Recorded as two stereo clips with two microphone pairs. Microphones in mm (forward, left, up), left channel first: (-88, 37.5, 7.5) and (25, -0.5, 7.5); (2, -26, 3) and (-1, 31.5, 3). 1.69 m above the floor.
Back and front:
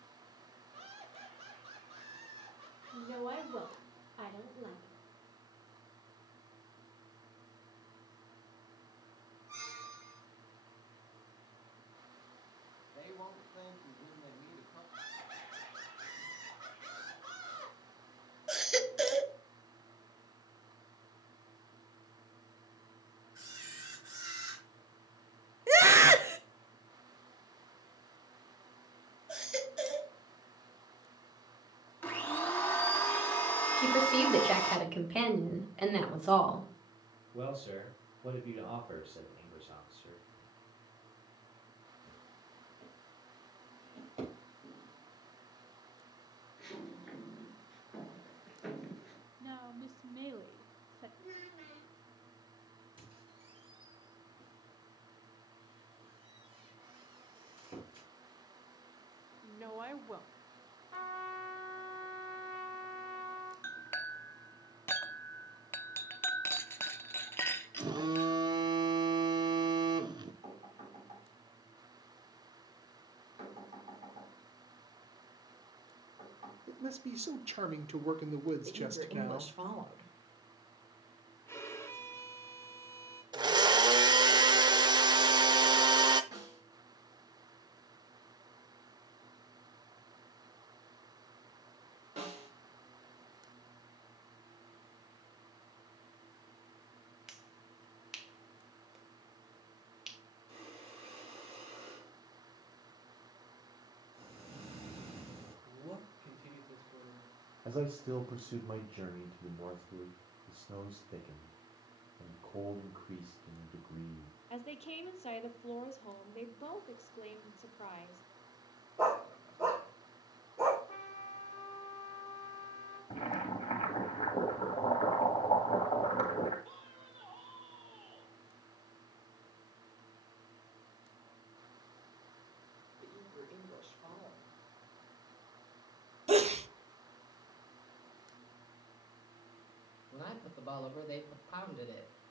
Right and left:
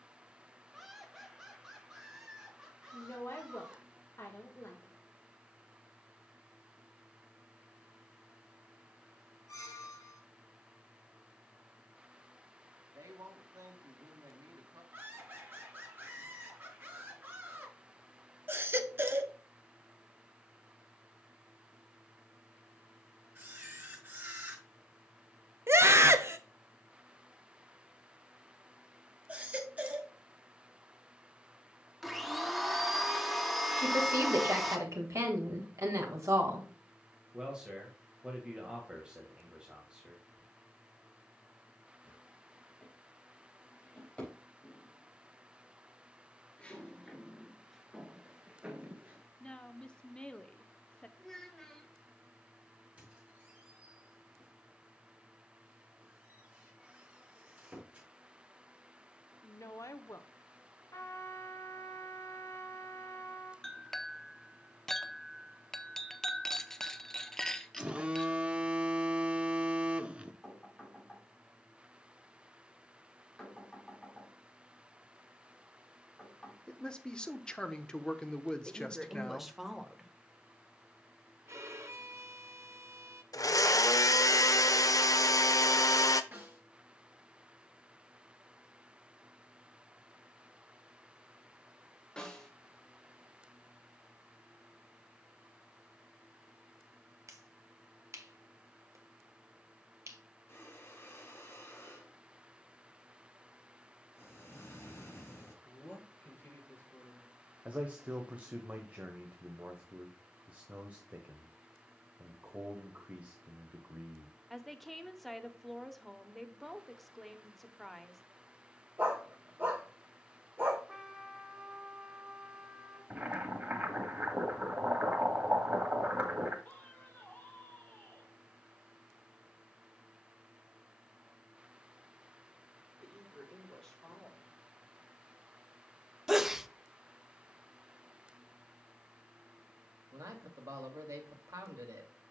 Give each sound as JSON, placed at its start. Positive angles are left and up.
{"t": 0.7, "sound": "laughter", "azimuth_deg": 10, "distance_m": 2.0}
{"t": 2.9, "sound": "a woman speaking", "azimuth_deg": -50, "distance_m": 1.5}
{"t": 9.5, "sound": "a squeak", "azimuth_deg": -85, "distance_m": 3.0}
{"t": 12.9, "sound": "a woman speaking", "azimuth_deg": 105, "distance_m": 2.0}
{"t": 14.9, "sound": "laughter", "azimuth_deg": 40, "distance_m": 3.5}
{"t": 18.5, "sound": "a baby crying", "azimuth_deg": 70, "distance_m": 0.7}
{"t": 23.4, "sound": "a camera shutter", "azimuth_deg": 40, "distance_m": 5.0}
{"t": 25.7, "sound": "a scream", "azimuth_deg": 50, "distance_m": 0.9}
{"t": 29.3, "sound": "a baby crying", "azimuth_deg": 60, "distance_m": 1.2}
{"t": 32.0, "sound": "a blender", "azimuth_deg": -175, "distance_m": 1.2}
{"t": 33.8, "sound": "a woman speaking", "azimuth_deg": 65, "distance_m": 1.8}
{"t": 37.3, "sound": "a man speaking", "azimuth_deg": 20, "distance_m": 1.7}
{"t": 40.3, "sound": "a squeak", "azimuth_deg": -75, "distance_m": 3.5}
{"t": 42.0, "sound": "a drawer", "azimuth_deg": -20, "distance_m": 4.5}
{"t": 44.6, "sound": "footsteps", "azimuth_deg": -115, "distance_m": 2.5}
{"t": 49.4, "sound": "a woman speaking", "azimuth_deg": -40, "distance_m": 0.7}
{"t": 51.2, "sound": "a child speaking", "azimuth_deg": -5, "distance_m": 1.6}
{"t": 53.0, "sound": "a squeak", "azimuth_deg": 25, "distance_m": 5.0}
{"t": 59.4, "sound": "a woman speaking", "azimuth_deg": -95, "distance_m": 0.7}
{"t": 60.9, "sound": "a trumpet", "azimuth_deg": -70, "distance_m": 3.0}
{"t": 63.6, "sound": "a clink", "azimuth_deg": -155, "distance_m": 0.6}
{"t": 67.8, "sound": "a phone buzzing", "azimuth_deg": 25, "distance_m": 0.6}
{"t": 70.4, "sound": "knocking", "azimuth_deg": -10, "distance_m": 3.0}
{"t": 76.7, "sound": "a man speaking", "azimuth_deg": -15, "distance_m": 0.9}
{"t": 78.7, "sound": "a woman speaking", "azimuth_deg": 10, "distance_m": 1.2}
{"t": 81.5, "sound": "a violin", "azimuth_deg": 100, "distance_m": 0.9}
{"t": 83.3, "sound": "a blender", "azimuth_deg": -75, "distance_m": 0.5}
{"t": 86.3, "sound": "a snare drum", "azimuth_deg": 35, "distance_m": 5.5}
{"t": 92.2, "sound": "a snare drum", "azimuth_deg": -15, "distance_m": 2.0}
{"t": 97.3, "sound": "a finger snap", "azimuth_deg": 70, "distance_m": 1.2}
{"t": 100.5, "sound": "breathing", "azimuth_deg": -45, "distance_m": 3.5}
{"t": 105.7, "sound": "a man speaking", "azimuth_deg": -35, "distance_m": 5.0}
{"t": 107.7, "sound": "a man speaking", "azimuth_deg": 25, "distance_m": 1.0}
{"t": 114.5, "sound": "a woman speaking", "azimuth_deg": -175, "distance_m": 0.9}
{"t": 119.0, "sound": "a dog barking", "azimuth_deg": 40, "distance_m": 2.0}
{"t": 120.9, "sound": "a trumpet", "azimuth_deg": 170, "distance_m": 1.2}
{"t": 123.1, "sound": "boiling", "azimuth_deg": 145, "distance_m": 1.7}
{"t": 126.7, "sound": "a man speaking", "azimuth_deg": -25, "distance_m": 4.0}
{"t": 133.0, "sound": "a woman speaking", "azimuth_deg": -5, "distance_m": 5.0}
{"t": 136.3, "sound": "a sneeze", "azimuth_deg": 10, "distance_m": 0.6}
{"t": 140.1, "sound": "a man speaking", "azimuth_deg": 105, "distance_m": 2.0}